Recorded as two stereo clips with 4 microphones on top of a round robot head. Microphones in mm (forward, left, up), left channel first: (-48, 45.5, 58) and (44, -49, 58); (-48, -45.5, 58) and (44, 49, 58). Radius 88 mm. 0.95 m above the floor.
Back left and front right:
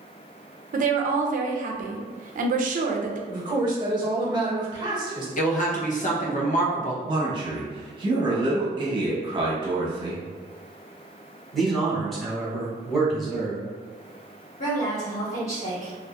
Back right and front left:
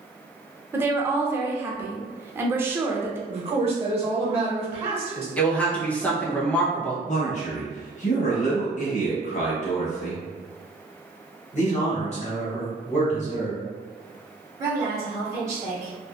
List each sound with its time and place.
0.7 s a woman speaking: 30° right, 0.6 m
3.3 s a man speaking: 10° left, 1.1 m
5.4 s a woman speaking: 145° left, 0.8 m
7.1 s a man speaking: 100° right, 1.0 m
11.5 s a man speaking: 140° right, 1.3 m
14.6 s a woman speaking: 105° left, 1.6 m